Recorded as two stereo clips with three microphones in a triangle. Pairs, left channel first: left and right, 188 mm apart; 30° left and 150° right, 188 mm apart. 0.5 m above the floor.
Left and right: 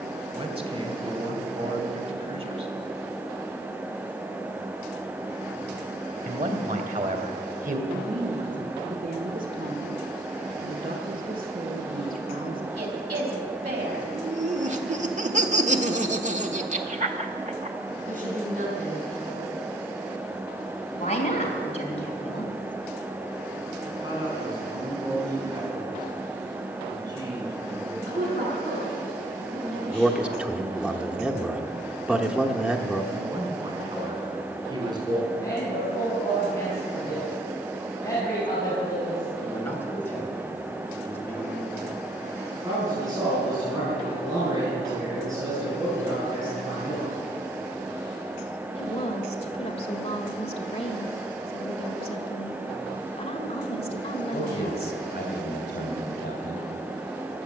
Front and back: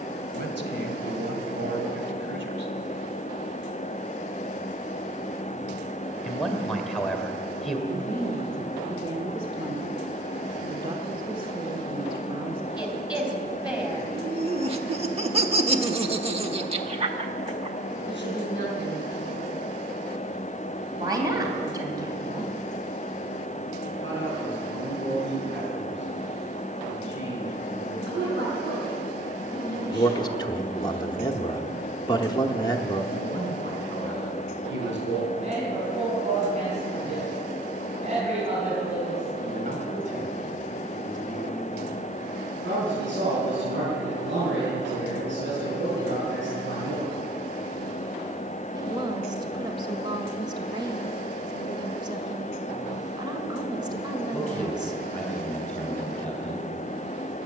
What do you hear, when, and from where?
0.3 s a man speaking: 150° right, 2 m
6.2 s a man speaking: 60° right, 2 m
7.9 s a woman speaking: 95° right, 1.2 m
12.8 s a woman speaking: 65° right, 3.5 m
14.1 s laughter: 110° right, 1.3 m
18.1 s a woman speaking: 135° right, 4.5 m
20.9 s a woman speaking: 140° left, 3 m
23.8 s a man speaking: 160° right, 5.5 m
28.1 s a woman speaking: 130° right, 5 m
29.9 s a man speaking: 10° right, 0.9 m
33.1 s a man speaking: 155° right, 5 m
35.4 s a man speaking: 160° left, 4 m
39.4 s a man speaking: 170° left, 3.5 m
42.6 s a man speaking: 165° right, 6 m
48.8 s a woman speaking: 145° left, 1.6 m
54.3 s a man speaking: 110° left, 3 m